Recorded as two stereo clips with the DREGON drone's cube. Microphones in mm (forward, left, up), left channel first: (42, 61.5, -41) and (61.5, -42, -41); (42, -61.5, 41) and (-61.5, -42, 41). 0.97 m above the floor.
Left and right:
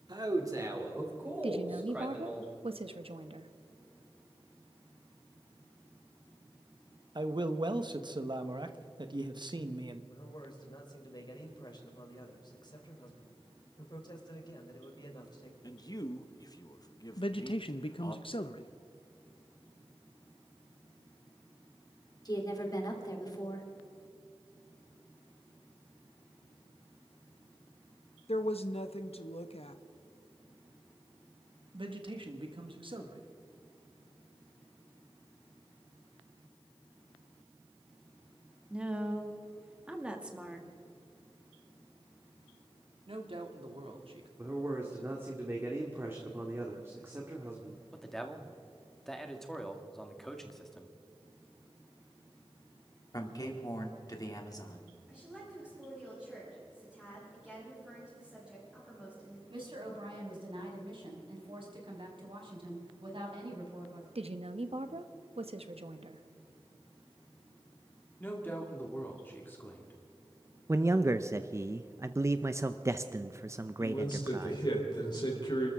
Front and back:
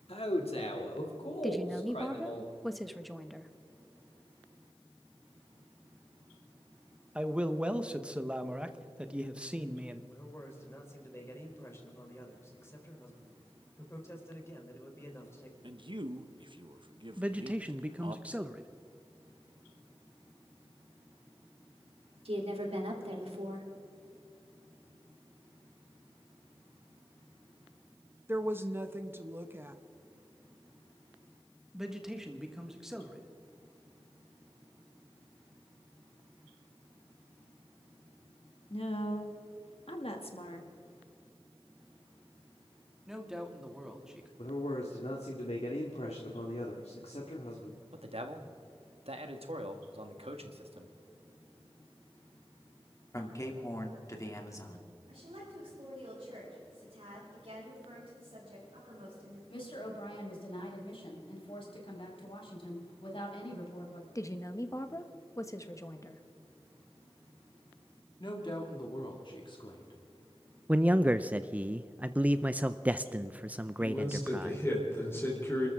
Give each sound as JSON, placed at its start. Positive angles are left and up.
{"t": 0.1, "sound": "a man speaking", "azimuth_deg": -35, "distance_m": 2.5}
{"t": 1.4, "sound": "a woman speaking", "azimuth_deg": -100, "distance_m": 1.0}
{"t": 7.2, "sound": "a man speaking", "azimuth_deg": -110, "distance_m": 1.0}
{"t": 10.1, "sound": "a man speaking", "azimuth_deg": 55, "distance_m": 3.5}
{"t": 15.6, "sound": "a man speaking", "azimuth_deg": 145, "distance_m": 1.0}
{"t": 17.2, "sound": "a man speaking", "azimuth_deg": 95, "distance_m": 0.6}
{"t": 22.2, "sound": "a woman speaking", "azimuth_deg": 150, "distance_m": 3.0}
{"t": 28.3, "sound": "a woman speaking", "azimuth_deg": 105, "distance_m": 0.8}
{"t": 31.7, "sound": "a man speaking", "azimuth_deg": -105, "distance_m": 1.4}
{"t": 38.7, "sound": "a woman speaking", "azimuth_deg": 0, "distance_m": 2.0}
{"t": 43.1, "sound": "a woman speaking", "azimuth_deg": -105, "distance_m": 2.5}
{"t": 44.4, "sound": "a man speaking", "azimuth_deg": -10, "distance_m": 1.9}
{"t": 47.9, "sound": "a man speaking", "azimuth_deg": -175, "distance_m": 1.7}
{"t": 53.1, "sound": "a man speaking", "azimuth_deg": 50, "distance_m": 2.5}
{"t": 55.1, "sound": "a woman speaking", "azimuth_deg": -160, "distance_m": 6.5}
{"t": 59.5, "sound": "a woman speaking", "azimuth_deg": -45, "distance_m": 5.0}
{"t": 64.2, "sound": "a woman speaking", "azimuth_deg": -70, "distance_m": 1.1}
{"t": 68.2, "sound": "a woman speaking", "azimuth_deg": 30, "distance_m": 2.0}
{"t": 70.7, "sound": "a man speaking", "azimuth_deg": -120, "distance_m": 0.5}
{"t": 73.8, "sound": "a man speaking", "azimuth_deg": 55, "distance_m": 3.5}